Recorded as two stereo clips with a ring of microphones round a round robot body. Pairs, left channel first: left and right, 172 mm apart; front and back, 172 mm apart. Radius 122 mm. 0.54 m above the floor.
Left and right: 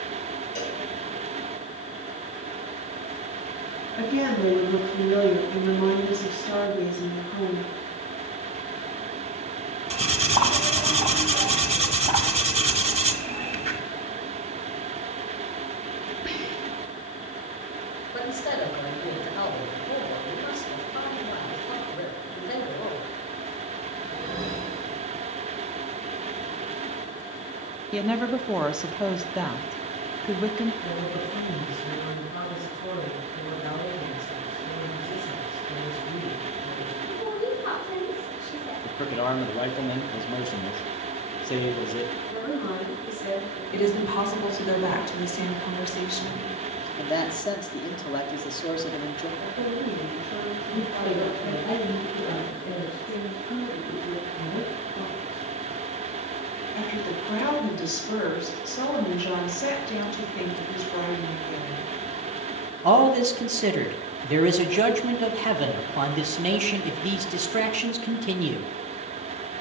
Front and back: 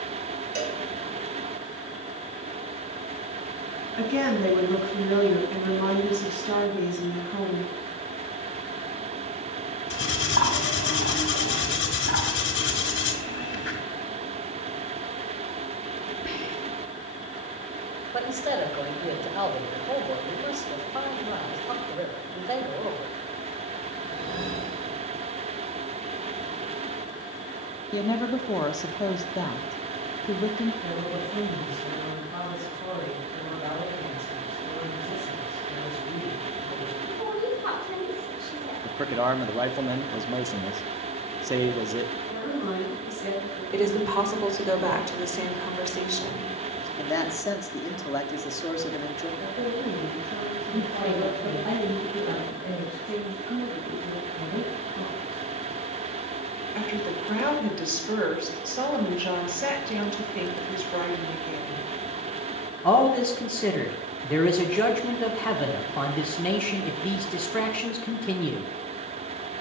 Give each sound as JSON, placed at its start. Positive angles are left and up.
{"t": 0.6, "sound": "a cowbell", "azimuth_deg": 145, "distance_m": 1.7}
{"t": 3.9, "sound": "a woman speaking", "azimuth_deg": 165, "distance_m": 3.5}
{"t": 9.9, "sound": "cutlery clinking", "azimuth_deg": -35, "distance_m": 1.4}
{"t": 16.2, "sound": "whispering", "azimuth_deg": 0, "distance_m": 1.3}
{"t": 18.1, "sound": "a man speaking", "azimuth_deg": 135, "distance_m": 1.9}
{"t": 24.0, "sound": "a whoosh", "azimuth_deg": -170, "distance_m": 2.0}
{"t": 27.9, "sound": "a woman speaking", "azimuth_deg": -15, "distance_m": 0.6}
{"t": 30.8, "sound": "a man speaking", "azimuth_deg": 125, "distance_m": 3.5}
{"t": 37.1, "sound": "a woman speaking", "azimuth_deg": 150, "distance_m": 4.5}
{"t": 38.8, "sound": "a man speaking", "azimuth_deg": 130, "distance_m": 0.7}
{"t": 42.2, "sound": "a woman speaking", "azimuth_deg": 135, "distance_m": 5.5}
{"t": 43.7, "sound": "a woman speaking", "azimuth_deg": 110, "distance_m": 2.0}
{"t": 47.0, "sound": "a man speaking", "azimuth_deg": 55, "distance_m": 1.1}
{"t": 49.4, "sound": "a woman speaking", "azimuth_deg": -130, "distance_m": 2.0}
{"t": 50.7, "sound": "a woman speaking", "azimuth_deg": 155, "distance_m": 3.0}
{"t": 56.8, "sound": "a woman speaking", "azimuth_deg": 145, "distance_m": 2.5}
{"t": 62.8, "sound": "a man speaking", "azimuth_deg": -80, "distance_m": 0.9}